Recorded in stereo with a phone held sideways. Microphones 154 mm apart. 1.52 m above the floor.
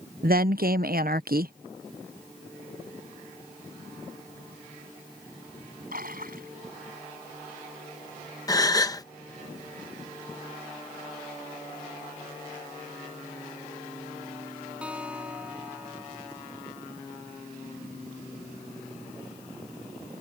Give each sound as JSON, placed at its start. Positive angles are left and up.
{"t": 0.2, "sound": "a woman speaking", "side_deg": -70}
{"t": 5.9, "sound": "a splash", "side_deg": -70}
{"t": 8.5, "sound": "a gasp", "side_deg": 25}
{"t": 14.8, "sound": "a guitar", "side_deg": -10}